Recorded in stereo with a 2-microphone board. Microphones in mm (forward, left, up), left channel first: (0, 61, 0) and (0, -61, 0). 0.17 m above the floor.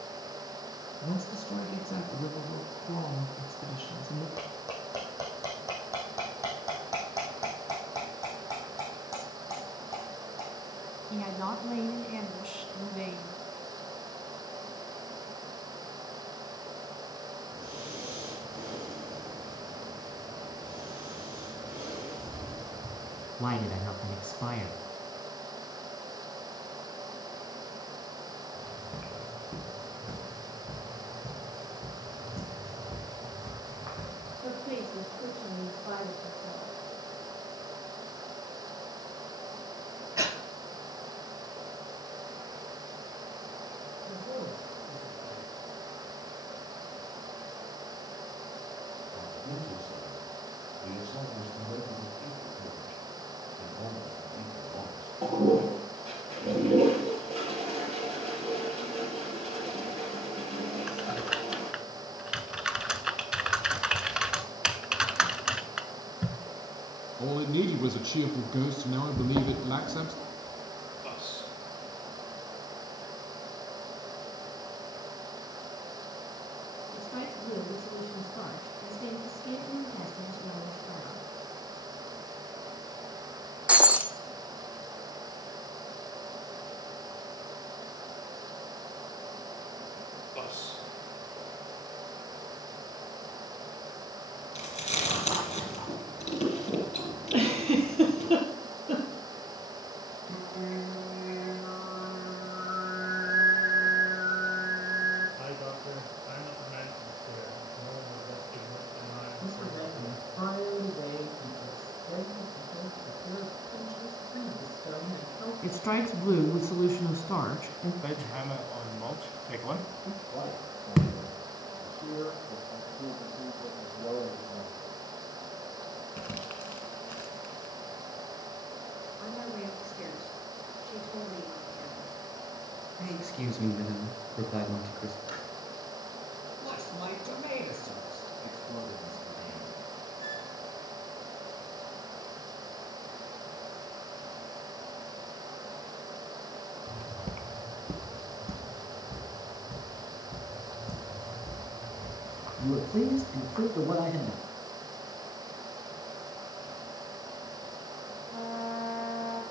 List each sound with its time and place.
1.0 s a woman speaking: 45° left (ahead or behind), 1.5 m
4.4 s cutlery clinking: 25° right (ahead or behind), 4 m
11.1 s a woman speaking: 5° right (ahead or behind), 1.2 m
17.5 s breathing: 15° right (ahead or behind), 4.5 m
23.4 s a man speaking: 10° left (ahead or behind), 1.1 m
28.6 s footsteps: centre (ahead or behind), 3.5 m; by 34.3 s 30° right (ahead or behind), 5.5 m
34.4 s a woman speaking: 45° right (ahead or behind), 5 m
40.2 s breathing: 25° right (ahead or behind), 1.0 m
44.1 s a man speaking: 65° right (ahead or behind), 6.5 m
49.1 s a man speaking: 65° right (ahead or behind), 4.5 m
55.2 s a toilet flushing: 55° right (ahead or behind), 3.5 m
60.9 s typing on a keyboard: 5° right (ahead or behind), 0.5 m
67.2 s a man speaking: 35° right (ahead or behind), 1.3 m
69.1 s footsteps: 20° right (ahead or behind), 0.8 m; by 70.5 s 75° right (ahead or behind), 2 m
71.0 s a man speaking: 10° right (ahead or behind), 2 m
76.9 s a woman speaking: 25° left (ahead or behind), 1.9 m
83.7 s breaking glass: 10° right (ahead or behind), 0.7 m
90.3 s a man speaking: 15° left (ahead or behind), 4.5 m
94.5 s chewing: 60° left (ahead or behind), 3.5 m
97.3 s a giggle: 55° right (ahead or behind), 2.5 m
100.3 s singing: 15° right (ahead or behind), 4.5 m
105.4 s a man speaking: 75° right (ahead or behind), 4 m
109.4 s a woman speaking: 25° left (ahead or behind), 2 m
115.6 s a woman speaking: 20° left (ahead or behind), 1.3 m
118.0 s hammering: centre (ahead or behind), 1.3 m
120.0 s a man speaking: 20° right (ahead or behind), 6 m
126.2 s crumpling: 15° left (ahead or behind), 1.2 m
129.2 s a woman speaking: 15° right (ahead or behind), 2.5 m
133.0 s a man speaking: 5° right (ahead or behind), 3 m
135.3 s chewing: 40° left (ahead or behind), 3.5 m
136.6 s a man speaking: 50° right (ahead or behind), 3 m
140.2 s a squeak: 65° right (ahead or behind), 6 m
146.9 s footsteps: 65° right (ahead or behind), 0.9 m; by 153.6 s 45° right (ahead or behind), 5 m
152.6 s a man speaking: 20° right (ahead or behind), 1.1 m
158.3 s a trumpet: 20° right (ahead or behind), 4 m